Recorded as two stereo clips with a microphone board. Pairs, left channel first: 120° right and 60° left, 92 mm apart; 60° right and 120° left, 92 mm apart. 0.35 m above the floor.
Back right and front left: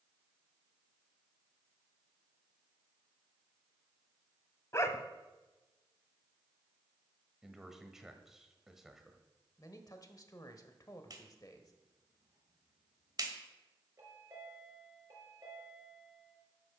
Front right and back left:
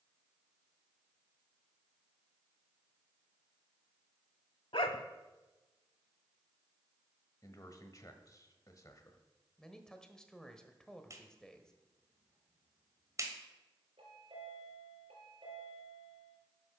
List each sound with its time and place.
4.7 s a dog barking: 65° right, 0.8 m
7.4 s a man speaking: 25° right, 1.3 m
9.6 s a man speaking: 140° right, 1.1 m
11.1 s a clap: 80° left, 1.5 m
14.0 s a chime: 115° left, 3.5 m